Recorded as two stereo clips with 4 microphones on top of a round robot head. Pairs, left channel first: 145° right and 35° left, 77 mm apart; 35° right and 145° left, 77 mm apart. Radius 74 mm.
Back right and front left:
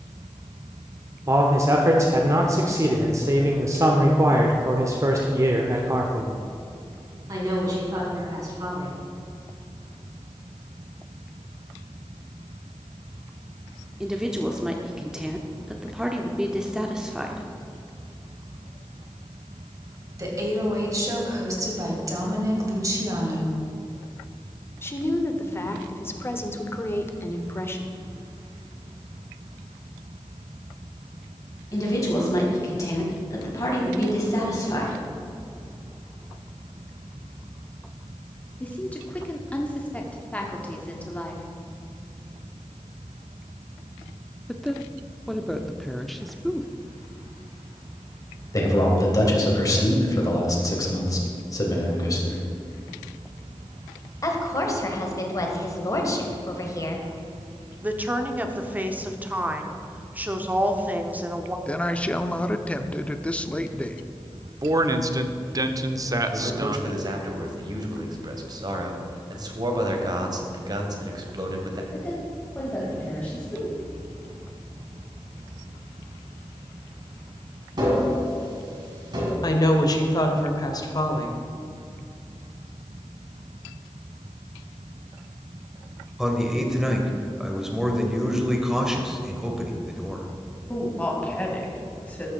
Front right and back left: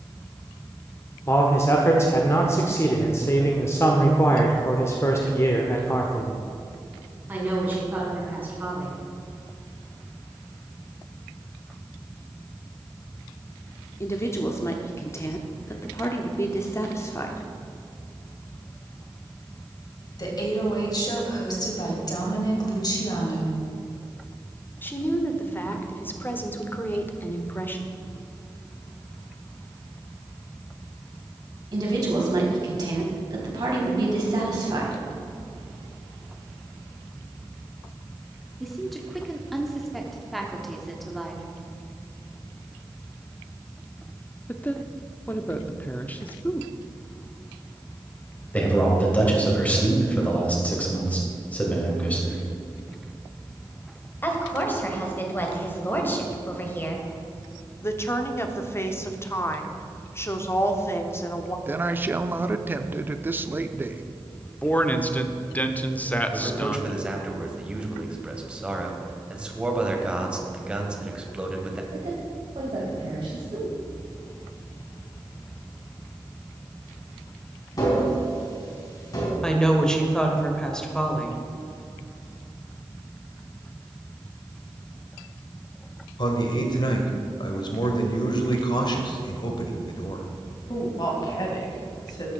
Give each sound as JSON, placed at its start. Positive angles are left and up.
{"t": 1.3, "sound": "a man speaking", "azimuth_deg": 5, "distance_m": 1.3}
{"t": 7.3, "sound": "a woman speaking", "azimuth_deg": 80, "distance_m": 5.0}
{"t": 14.0, "sound": "a woman speaking", "azimuth_deg": -40, "distance_m": 1.0}
{"t": 20.2, "sound": "a woman speaking", "azimuth_deg": -5, "distance_m": 3.5}
{"t": 24.8, "sound": "a woman speaking", "azimuth_deg": -95, "distance_m": 1.4}
{"t": 31.7, "sound": "a woman speaking", "azimuth_deg": 170, "distance_m": 4.0}
{"t": 38.6, "sound": "a woman speaking", "azimuth_deg": -125, "distance_m": 1.3}
{"t": 44.5, "sound": "a woman speaking", "azimuth_deg": -55, "distance_m": 0.8}
{"t": 48.5, "sound": "a man speaking", "azimuth_deg": -105, "distance_m": 3.0}
{"t": 54.2, "sound": "a woman speaking", "azimuth_deg": -100, "distance_m": 2.0}
{"t": 57.8, "sound": "a woman speaking", "azimuth_deg": -15, "distance_m": 1.3}
{"t": 61.7, "sound": "a man speaking", "azimuth_deg": 160, "distance_m": 0.8}
{"t": 64.6, "sound": "a man speaking", "azimuth_deg": 25, "distance_m": 1.1}
{"t": 66.3, "sound": "a man speaking", "azimuth_deg": 65, "distance_m": 2.0}
{"t": 71.9, "sound": "a woman speaking", "azimuth_deg": 145, "distance_m": 3.0}
{"t": 77.8, "sound": "tapping", "azimuth_deg": 5, "distance_m": 3.5}
{"t": 79.4, "sound": "a woman speaking", "azimuth_deg": -115, "distance_m": 1.8}
{"t": 86.2, "sound": "a man speaking", "azimuth_deg": -45, "distance_m": 2.0}
{"t": 90.7, "sound": "a woman speaking", "azimuth_deg": -70, "distance_m": 3.0}